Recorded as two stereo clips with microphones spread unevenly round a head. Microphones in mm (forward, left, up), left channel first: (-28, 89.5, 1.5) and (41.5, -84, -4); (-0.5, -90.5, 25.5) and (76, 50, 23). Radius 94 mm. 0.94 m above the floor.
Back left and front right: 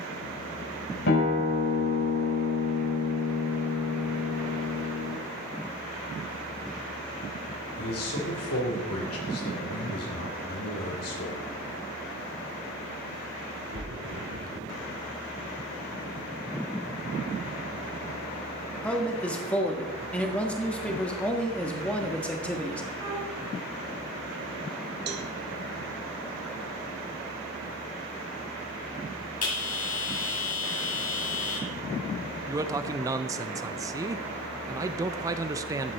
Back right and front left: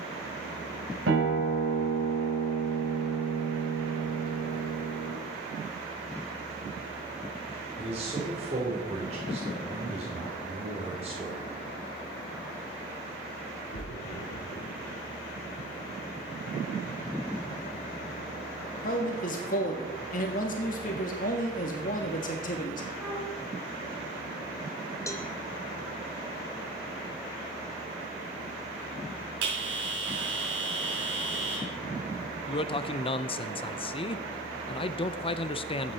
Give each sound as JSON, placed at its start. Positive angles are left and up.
{"t": 1.1, "sound": "a guitar", "azimuth_deg": 85, "distance_m": 3.5}
{"t": 7.8, "sound": "a man speaking", "azimuth_deg": 120, "distance_m": 3.0}
{"t": 13.7, "sound": "a splash", "azimuth_deg": -95, "distance_m": 2.5}
{"t": 18.8, "sound": "a man speaking", "azimuth_deg": -165, "distance_m": 1.6}
{"t": 23.0, "sound": "a flute", "azimuth_deg": 0, "distance_m": 5.5}
{"t": 25.1, "sound": "a cowbell", "azimuth_deg": -50, "distance_m": 1.0}
{"t": 29.4, "sound": "a bell", "azimuth_deg": 65, "distance_m": 5.0}
{"t": 32.5, "sound": "a man speaking", "azimuth_deg": -120, "distance_m": 0.5}